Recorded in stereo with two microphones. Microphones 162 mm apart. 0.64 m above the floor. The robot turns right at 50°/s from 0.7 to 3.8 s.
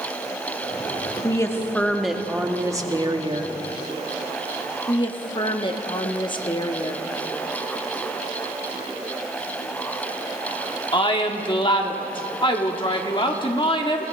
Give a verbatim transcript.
We affirm it on this barrier. We affirm it on this barrier. I am glad of it. I will drive you out to mine every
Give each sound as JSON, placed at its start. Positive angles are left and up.
{"t": 1.2, "sound": "a woman speaking", "azimuth_deg": 140, "distance_m": 1.0}
{"t": 4.9, "sound": "a woman speaking", "side_deg": 30, "distance_m": 0.9}
{"t": 10.9, "sound": "a woman speaking", "side_deg": 30, "distance_m": 1.1}